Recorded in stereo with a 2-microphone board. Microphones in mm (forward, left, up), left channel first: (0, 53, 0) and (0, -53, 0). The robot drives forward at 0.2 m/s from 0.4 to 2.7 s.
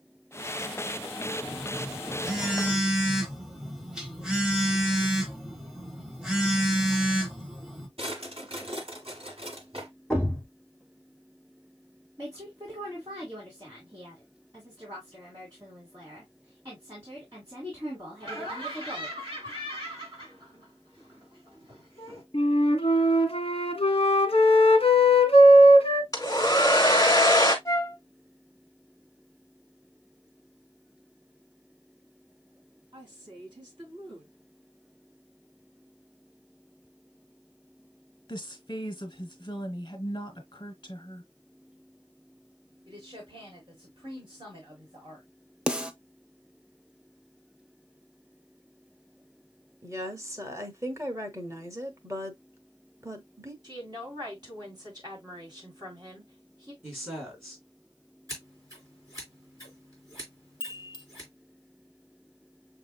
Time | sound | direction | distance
1.4 | a phone buzzing | 5° right (ahead or behind) | 1.1 m
8.0 | a drawer | 60° right (ahead or behind) | 1.3 m
10.1 | a thud | 5° left (ahead or behind) | 1.3 m
12.2 | a woman speaking | 40° right (ahead or behind) | 3 m
18.2 | laughter | 45° right (ahead or behind) | 4.5 m
22.3 | a flute | 60° left (ahead or behind) | 1.0 m
26.1 | a hair dryer | 30° left (ahead or behind) | 1.5 m
27.6 | a flute | 30° left (ahead or behind) | 1.7 m
32.9 | a woman speaking | 45° right (ahead or behind) | 4.5 m
38.3 | a woman speaking | 45° left (ahead or behind) | 1.6 m
42.9 | a woman speaking | 45° right (ahead or behind) | 1.9 m
45.7 | a snare drum | 10° right (ahead or behind) | 0.6 m
49.8 | a woman speaking | 25° right (ahead or behind) | 1.0 m
53.6 | a woman speaking | 40° right (ahead or behind) | 2 m
56.8 | a woman speaking | 20° right (ahead or behind) | 3 m
58.3 | scissors | 30° right (ahead or behind) | 3.5 m
60.6 | a chime | 45° left (ahead or behind) | 1.0 m